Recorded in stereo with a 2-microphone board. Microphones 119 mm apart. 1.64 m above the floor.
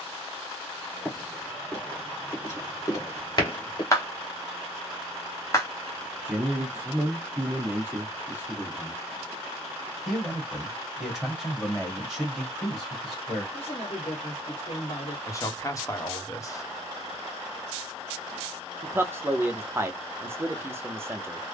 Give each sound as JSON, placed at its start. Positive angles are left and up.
{"t": 1.1, "sound": "running footsteps", "side_deg": -5, "distance_m": 1.9}
{"t": 3.9, "sound": "a clap", "side_deg": 25, "distance_m": 1.0}
{"t": 6.3, "sound": "a man speaking", "side_deg": -15, "distance_m": 1.5}
{"t": 10.0, "sound": "a man speaking", "side_deg": 0, "distance_m": 1.6}
{"t": 13.5, "sound": "a woman speaking", "side_deg": 65, "distance_m": 1.6}
{"t": 15.3, "sound": "a man speaking", "side_deg": 30, "distance_m": 0.9}
{"t": 18.8, "sound": "a man speaking", "side_deg": -20, "distance_m": 0.7}